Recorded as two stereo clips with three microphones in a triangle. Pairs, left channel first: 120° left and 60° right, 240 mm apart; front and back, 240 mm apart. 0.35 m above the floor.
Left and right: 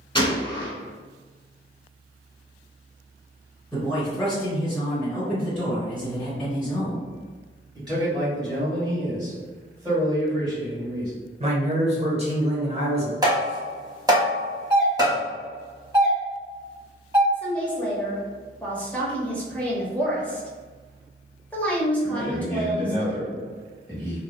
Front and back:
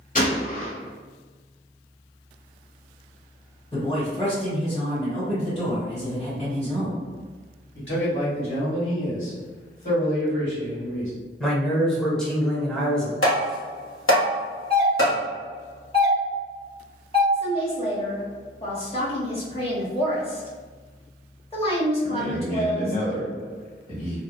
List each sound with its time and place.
0.1 s a gunshot: 50° left, 0.6 m
3.7 s a man speaking: 40° left, 1.9 m
7.8 s a man speaking: 10° left, 1.8 m
11.4 s a man speaking: 85° right, 0.9 m
13.2 s tapping: 15° left, 1.0 m
14.7 s a doorbell: 15° right, 2.0 m
17.3 s a woman speaking: 40° left, 1.0 m
22.0 s a man speaking: 130° left, 1.2 m